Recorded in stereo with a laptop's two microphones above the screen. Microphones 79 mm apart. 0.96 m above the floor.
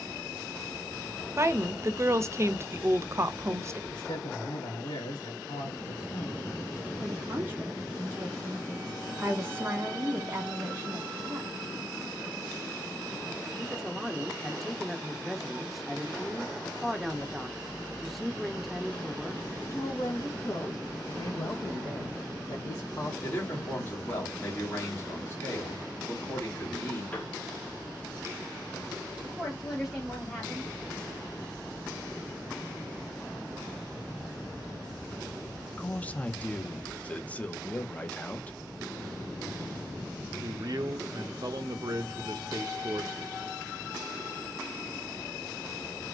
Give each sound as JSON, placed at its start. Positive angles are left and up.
{"t": 1.4, "sound": "a woman speaking", "side_deg": -35, "distance_m": 0.6}
{"t": 3.9, "sound": "a man speaking", "side_deg": 65, "distance_m": 1.5}
{"t": 7.0, "sound": "a woman speaking", "side_deg": -30, "distance_m": 0.7}
{"t": 13.6, "sound": "a man speaking", "side_deg": 0, "distance_m": 0.8}
{"t": 19.7, "sound": "a woman speaking", "side_deg": 45, "distance_m": 1.1}
{"t": 21.1, "sound": "a man speaking", "side_deg": 40, "distance_m": 1.2}
{"t": 23.2, "sound": "a man speaking", "side_deg": 25, "distance_m": 2.0}
{"t": 27.1, "sound": "a piano", "side_deg": 15, "distance_m": 1.5}
{"t": 29.2, "sound": "a woman speaking", "side_deg": 0, "distance_m": 2.0}
{"t": 35.8, "sound": "a man speaking", "side_deg": 20, "distance_m": 0.5}
{"t": 40.4, "sound": "a man speaking", "side_deg": -50, "distance_m": 0.6}